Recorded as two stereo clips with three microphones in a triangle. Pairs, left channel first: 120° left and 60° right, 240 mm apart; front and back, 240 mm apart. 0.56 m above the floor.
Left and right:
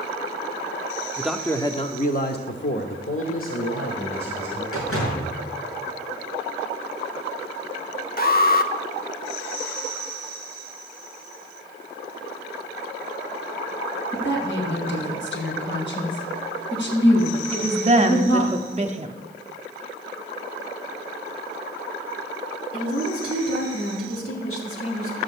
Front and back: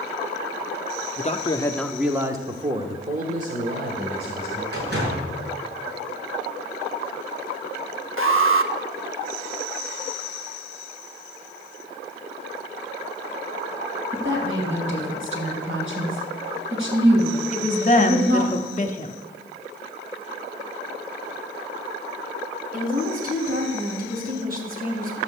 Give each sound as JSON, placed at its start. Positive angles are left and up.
{"t": 1.2, "sound": "a man speaking", "azimuth_deg": 20, "distance_m": 0.8}
{"t": 4.7, "sound": "a door slam", "azimuth_deg": 135, "distance_m": 6.5}
{"t": 8.2, "sound": "an alarm", "azimuth_deg": 165, "distance_m": 0.8}
{"t": 14.1, "sound": "a woman speaking", "azimuth_deg": 155, "distance_m": 3.5}
{"t": 17.5, "sound": "a woman speaking", "azimuth_deg": -25, "distance_m": 0.9}
{"t": 22.7, "sound": "a woman speaking", "azimuth_deg": 130, "distance_m": 3.5}